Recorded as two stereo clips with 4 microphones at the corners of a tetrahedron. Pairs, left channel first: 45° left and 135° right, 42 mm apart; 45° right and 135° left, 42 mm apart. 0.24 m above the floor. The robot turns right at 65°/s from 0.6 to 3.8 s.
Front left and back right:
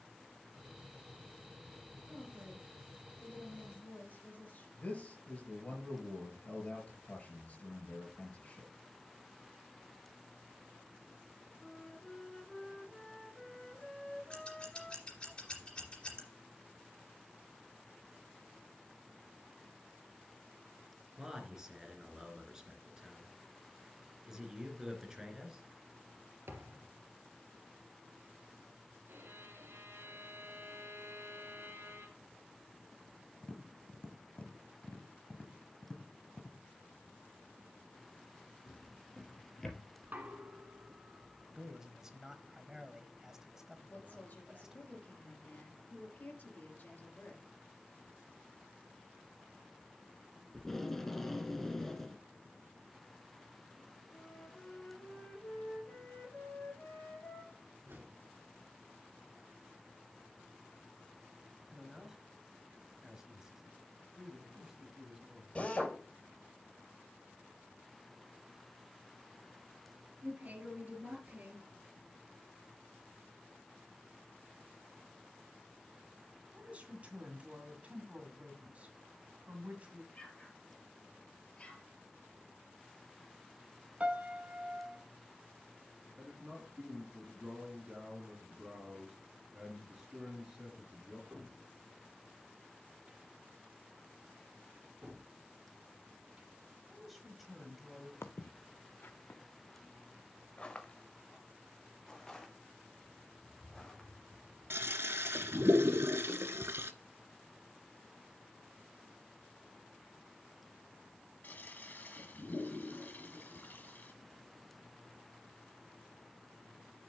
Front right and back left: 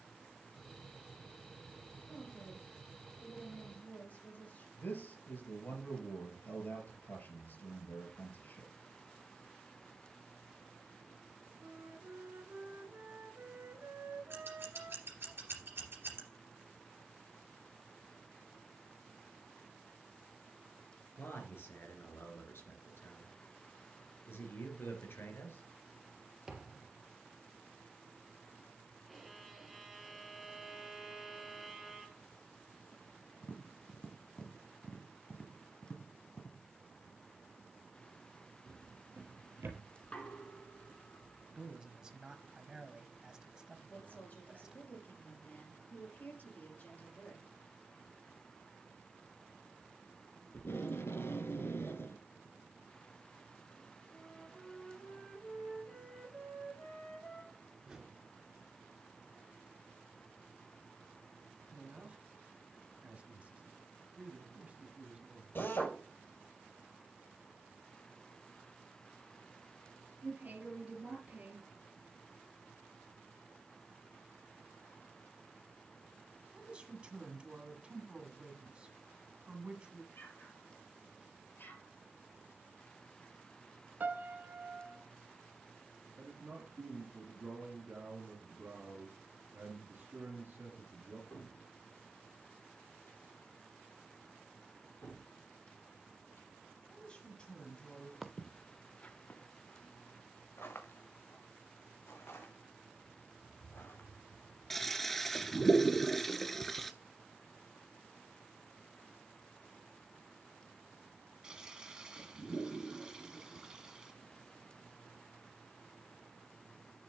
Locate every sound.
2.1 s a woman speaking: 110° right, 4.5 m; by 4.7 s straight ahead, 4.5 m
4.8 s a man speaking: 10° right, 5.5 m
11.6 s a flute: 125° left, 1.7 m
14.3 s scissors: 110° left, 3 m
21.2 s a man speaking: 60° right, 2.5 m
26.5 s a thud: 150° right, 2.5 m
29.1 s a violin: 140° right, 1.5 m
33.4 s tapping: straight ahead, 1.7 m
38.7 s a drawer: 125° left, 1.7 m
40.0 s knocking: 100° right, 1.7 m
41.5 s a man speaking: 170° left, 1.1 m
43.8 s a woman speaking: straight ahead, 4 m
50.5 s tape being pulled: 35° right, 1.1 m
54.1 s a flute: 25° left, 3 m
57.8 s a whoosh: 155° right, 3.5 m
61.7 s a man speaking: 160° left, 1.4 m
65.5 s a drill: 15° right, 6 m
70.2 s a woman speaking: 175° left, 4 m
76.5 s a woman speaking: 175° right, 2 m
80.1 s an explosion: 20° right, 4.5 m
84.0 s a piano: 170° left, 0.8 m
86.2 s a man speaking: 150° left, 2.5 m
91.3 s a cupboard door: 65° right, 5.5 m
96.9 s a woman speaking: 45° right, 1.4 m
98.2 s footsteps: 50° left, 0.8 m; by 105.7 s 35° right, 4.5 m
104.7 s a toilet flushing: 130° right, 0.6 m
111.4 s a toilet flushing: 65° left, 1.6 m